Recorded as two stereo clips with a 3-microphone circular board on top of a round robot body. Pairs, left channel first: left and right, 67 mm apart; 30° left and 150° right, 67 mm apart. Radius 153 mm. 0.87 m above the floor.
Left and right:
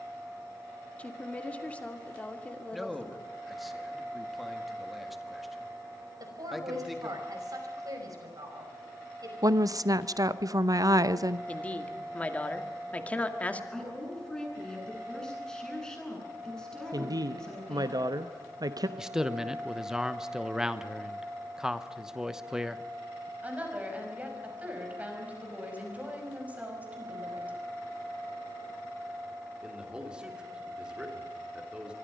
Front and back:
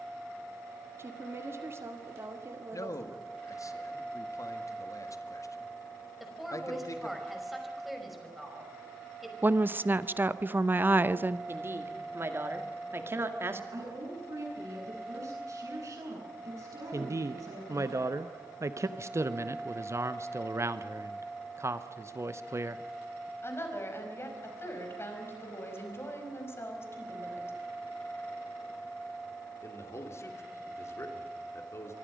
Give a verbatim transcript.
She permitted herself a delicate little... No, I said, replying to the last question. The four-voiced heart has such clearness withal. One was snatched out before my eyes, and... Indeed, my daughter, I cannot ask... I owe frankly at the first sheer shock that startled... Indeed, my daughter, I can't... He stood a minute with his arms still around her and coughed, his voice clear. Another and yet a third found the boys enjoying themselves to the limit. In the Holy Sutra, it is written that those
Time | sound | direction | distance
1.0 | a woman speaking | 160° left | 2.5 m
2.7 | a man speaking | 5° right | 1.9 m
6.2 | a woman speaking | 60° right | 5 m
9.4 | a woman speaking | 95° right | 1.0 m
11.5 | a woman speaking | 155° left | 2.5 m
13.7 | a woman speaking | 170° left | 9 m
16.9 | a woman speaking | 110° right | 1.0 m
19.0 | a man speaking | 170° right | 1.2 m
23.4 | a woman speaking | 25° right | 5 m
29.6 | a man speaking | 15° right | 3.5 m